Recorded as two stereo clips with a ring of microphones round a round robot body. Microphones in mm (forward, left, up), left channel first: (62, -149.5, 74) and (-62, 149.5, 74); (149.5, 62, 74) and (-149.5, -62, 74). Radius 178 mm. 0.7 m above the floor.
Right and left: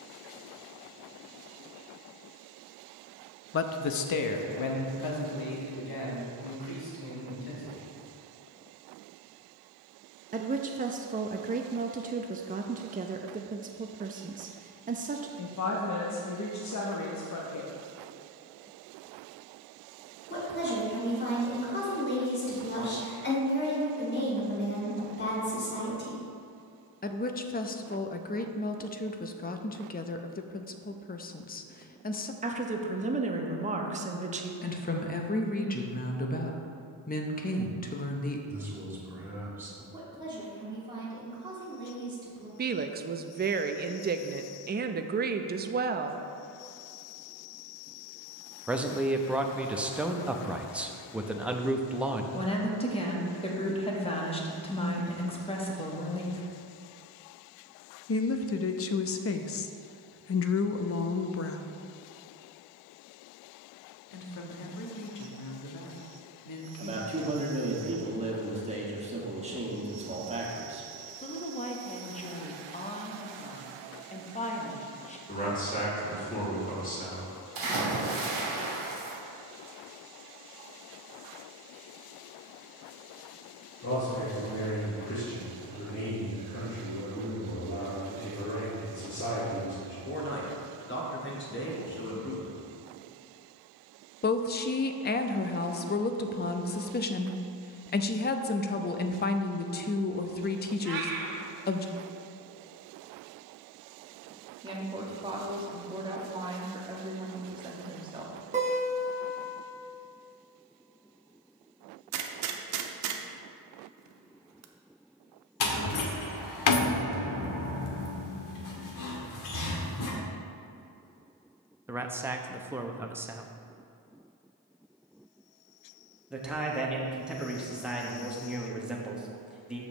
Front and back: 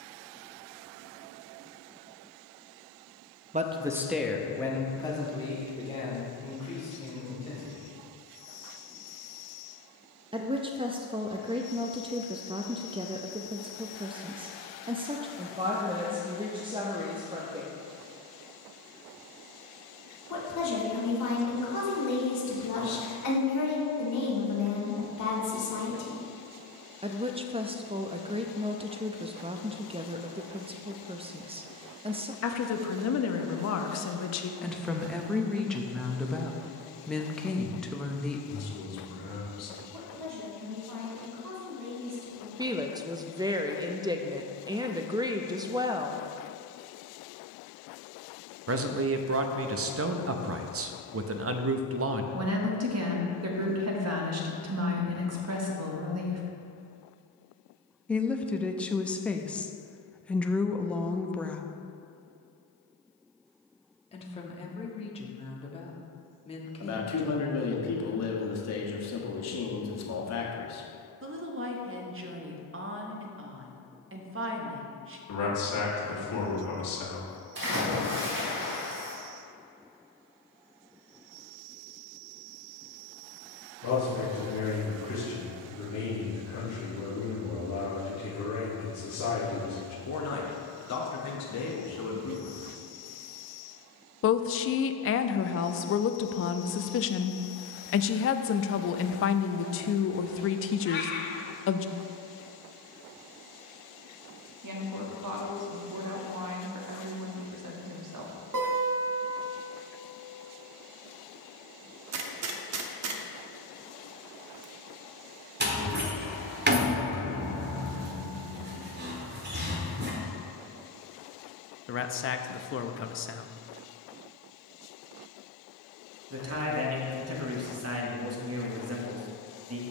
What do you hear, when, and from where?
3.5 s a man speaking: 100° right, 0.6 m; by 7.9 s 45° right, 3 m
10.3 s a woman speaking: 145° left, 0.5 m
15.4 s a woman speaking: 85° right, 0.8 m
20.3 s a woman speaking: 10° right, 3 m
27.0 s a woman speaking: 100° right, 0.6 m
32.4 s a woman speaking: 50° left, 0.9 m
34.6 s a woman speaking: 65° right, 0.9 m
38.5 s a man speaking: 30° left, 2 m
39.9 s a woman speaking: 170° right, 2.5 m
42.6 s a woman speaking: 135° left, 0.5 m
48.7 s a man speaking: 165° right, 0.7 m
52.3 s a woman speaking: 135° right, 1.3 m
58.1 s a woman speaking: 60° right, 0.6 m
64.1 s a woman speaking: 50° right, 1.3 m
66.8 s a man speaking: 45° left, 1.6 m
71.2 s a woman speaking: 130° right, 1.1 m
75.3 s a man speaking: 5° right, 3 m
77.5 s a splash: 145° left, 3 m
83.8 s a man speaking: 15° right, 3 m
90.0 s a man speaking: 15° right, 1.8 m
94.2 s a woman speaking: 15° right, 0.6 m
100.8 s a cat meowing: 85° left, 1.1 m
104.6 s a woman speaking: 175° right, 1.3 m
108.5 s a guitar: straight behind, 1.6 m
112.1 s a gunshot: 155° left, 0.7 m
115.6 s a door slam: 100° right, 1.4 m
121.9 s a man speaking: 35° left, 0.7 m
126.3 s a man speaking: 160° right, 1.4 m